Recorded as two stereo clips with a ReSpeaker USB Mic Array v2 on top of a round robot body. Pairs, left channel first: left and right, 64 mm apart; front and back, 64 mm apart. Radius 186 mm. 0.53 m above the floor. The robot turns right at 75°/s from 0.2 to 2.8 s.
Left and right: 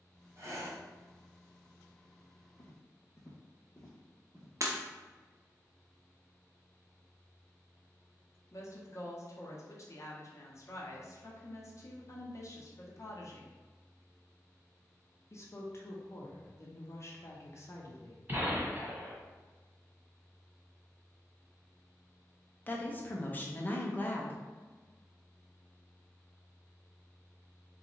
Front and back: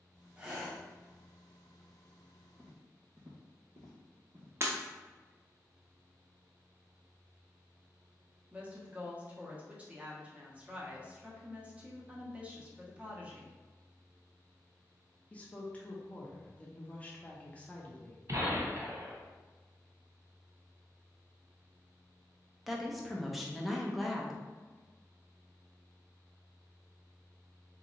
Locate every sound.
0.4 s breathing: 110° right, 1.4 m; by 0.8 s 75° right, 1.4 m
2.6 s footsteps: 110° left, 0.9 m; by 4.5 s 175° right, 1.2 m
4.6 s breaking glass: 130° right, 0.7 m
8.5 s a woman speaking: 115° left, 1.2 m
15.3 s a woman speaking: 65° left, 0.9 m
18.3 s a gunshot: 145° right, 1.2 m
22.7 s a woman speaking: 90° left, 0.9 m